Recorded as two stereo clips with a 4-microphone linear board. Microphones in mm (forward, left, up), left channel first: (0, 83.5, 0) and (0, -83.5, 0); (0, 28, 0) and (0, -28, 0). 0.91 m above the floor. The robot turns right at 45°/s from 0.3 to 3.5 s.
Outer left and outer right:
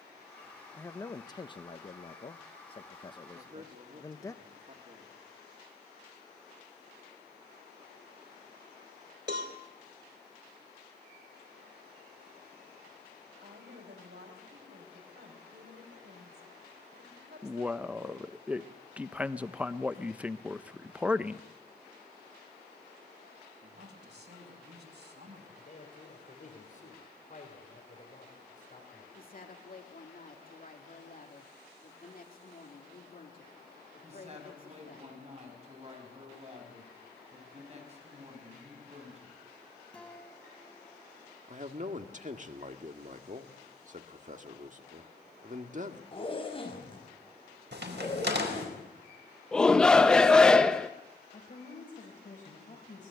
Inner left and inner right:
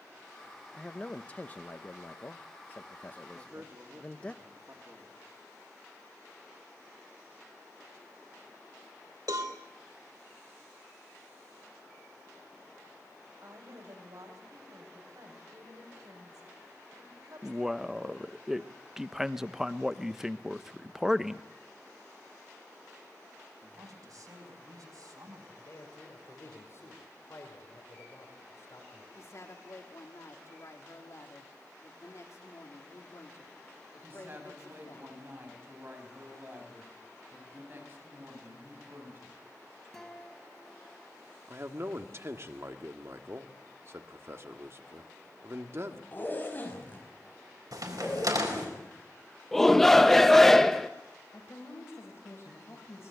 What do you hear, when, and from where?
0.7 s a man speaking: 20° left, 0.7 m; by 4.3 s 145° left, 0.7 m
3.3 s a man speaking: 45° right (ahead or behind), 2.5 m; by 5.1 s 50° right (ahead or behind), 2.5 m
9.3 s a cowbell: 75° right (ahead or behind), 3 m
13.4 s a woman speaking: 80° right, 5.5 m
17.4 s a man speaking: 10° right (ahead or behind), 0.7 m
23.6 s a woman speaking: 75° right (ahead or behind), 4.5 m
25.6 s a man speaking: 50° left (ahead or behind), 4.5 m
29.1 s a woman speaking: 55° left (ahead or behind), 2.5 m
34.0 s a woman speaking: 40° right (ahead or behind), 7.5 m
39.9 s a guitar: 5° left (ahead or behind), 3.5 m
41.5 s a man speaking: 45° right (ahead or behind), 1.5 m
46.1 s a zipper: 30° left (ahead or behind), 5.5 m
47.7 s a crack: 85° right, 4.5 m
49.5 s a shout: 5° left (ahead or behind), 0.8 m
51.3 s a woman speaking: 50° left (ahead or behind), 4 m